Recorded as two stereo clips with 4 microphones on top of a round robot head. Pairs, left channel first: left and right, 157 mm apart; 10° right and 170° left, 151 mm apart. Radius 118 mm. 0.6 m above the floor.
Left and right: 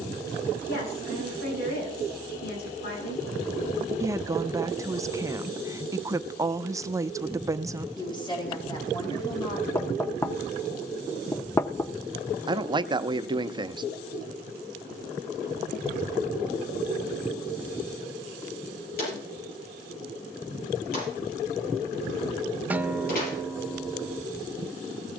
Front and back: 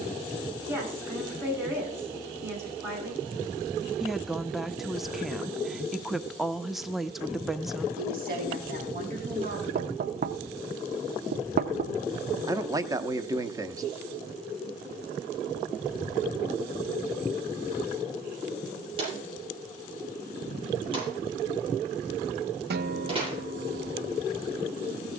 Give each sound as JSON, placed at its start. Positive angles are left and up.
{"t": 0.6, "sound": "a woman speaking", "azimuth_deg": 95, "distance_m": 9.0}
{"t": 4.0, "sound": "a woman speaking", "azimuth_deg": -105, "distance_m": 0.6}
{"t": 8.0, "sound": "a woman speaking", "azimuth_deg": 150, "distance_m": 5.0}
{"t": 9.8, "sound": "knocking", "azimuth_deg": 165, "distance_m": 0.7}
{"t": 12.5, "sound": "a man speaking", "azimuth_deg": -135, "distance_m": 0.8}
{"t": 19.0, "sound": "a drawer", "azimuth_deg": 115, "distance_m": 8.0}
{"t": 22.7, "sound": "a guitar", "azimuth_deg": -170, "distance_m": 0.8}